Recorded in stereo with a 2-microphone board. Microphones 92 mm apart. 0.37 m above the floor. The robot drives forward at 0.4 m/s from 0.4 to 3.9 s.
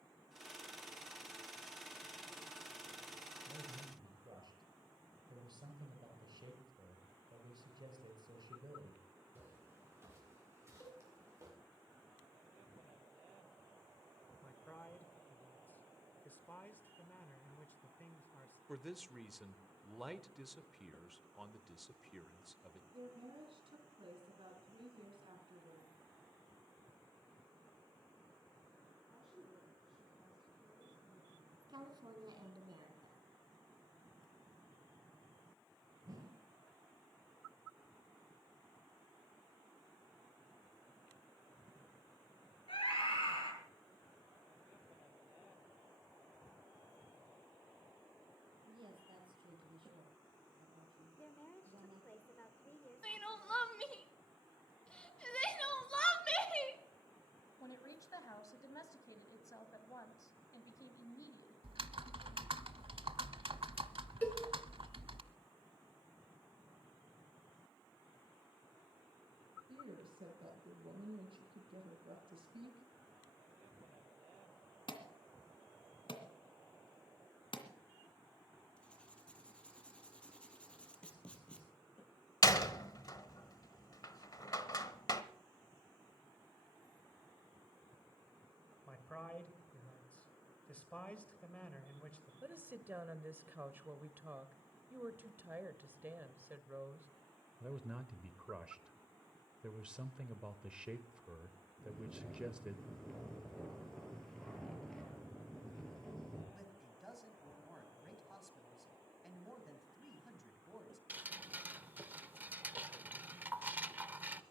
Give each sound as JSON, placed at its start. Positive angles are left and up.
{"t": 3.5, "sound": "a man speaking", "side_deg": -55, "distance_m": 6.5}
{"t": 9.3, "sound": "footsteps", "side_deg": -25, "distance_m": 9.5}
{"t": 10.8, "sound": "a cowbell", "side_deg": 35, "distance_m": 4.5}
{"t": 14.4, "sound": "a man speaking", "side_deg": 20, "distance_m": 1.0}
{"t": 18.7, "sound": "a man speaking", "side_deg": -5, "distance_m": 0.8}
{"t": 22.9, "sound": "a woman speaking", "side_deg": -70, "distance_m": 4.5}
{"t": 29.1, "sound": "a woman speaking", "side_deg": -5, "distance_m": 4.0}
{"t": 31.7, "sound": "a woman speaking", "side_deg": -50, "distance_m": 4.5}
{"t": 36.0, "sound": "a whoosh", "side_deg": -40, "distance_m": 7.0}
{"t": 42.7, "sound": "a scream", "side_deg": 75, "distance_m": 8.5}
{"t": 48.6, "sound": "a woman speaking", "side_deg": -65, "distance_m": 7.5}
{"t": 51.2, "sound": "a woman speaking", "side_deg": 20, "distance_m": 1.1}
{"t": 53.0, "sound": "crying", "side_deg": 10, "distance_m": 1.5}
{"t": 57.6, "sound": "a woman speaking", "side_deg": 40, "distance_m": 2.0}
{"t": 61.6, "sound": "typing on a keyboard", "side_deg": -80, "distance_m": 0.8}
{"t": 64.2, "sound": "a cowbell", "side_deg": 20, "distance_m": 4.5}
{"t": 69.7, "sound": "a woman speaking", "side_deg": -75, "distance_m": 8.0}
{"t": 74.9, "sound": "an alarm", "side_deg": 65, "distance_m": 2.0}
{"t": 78.8, "sound": "writing", "side_deg": 10, "distance_m": 3.0}
{"t": 82.4, "sound": "a door slam", "side_deg": 45, "distance_m": 1.1}
{"t": 88.9, "sound": "a man speaking", "side_deg": 15, "distance_m": 2.0}
{"t": 92.4, "sound": "a woman speaking", "side_deg": -20, "distance_m": 1.2}
{"t": 97.6, "sound": "a man speaking", "side_deg": -10, "distance_m": 1.0}
{"t": 101.8, "sound": "snoring", "side_deg": 5, "distance_m": 5.5}
{"t": 106.5, "sound": "a man speaking", "side_deg": 0, "distance_m": 2.5}
{"t": 111.1, "sound": "dripping", "side_deg": -20, "distance_m": 0.8}